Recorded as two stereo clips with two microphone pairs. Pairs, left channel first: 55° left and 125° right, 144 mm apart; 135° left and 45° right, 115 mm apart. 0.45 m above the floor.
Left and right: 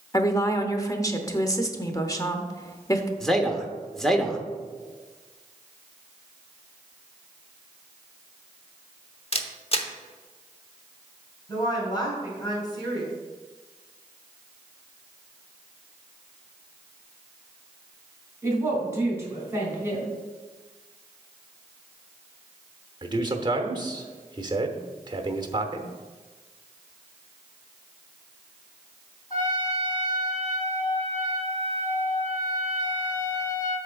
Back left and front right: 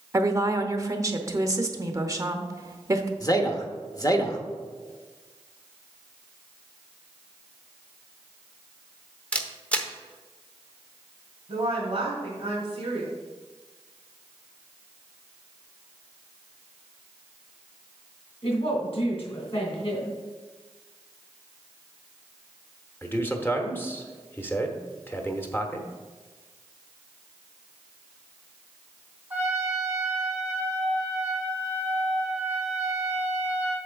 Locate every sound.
0.1 s a woman speaking: 5° left, 0.9 m
3.2 s a man speaking: 140° left, 1.0 m
9.3 s a camera shutter: 65° left, 0.8 m
11.5 s a woman speaking: straight ahead, 3 m
18.4 s a woman speaking: 165° left, 3 m
23.0 s a man speaking: 165° right, 1.0 m
29.3 s a trumpet: 30° left, 4 m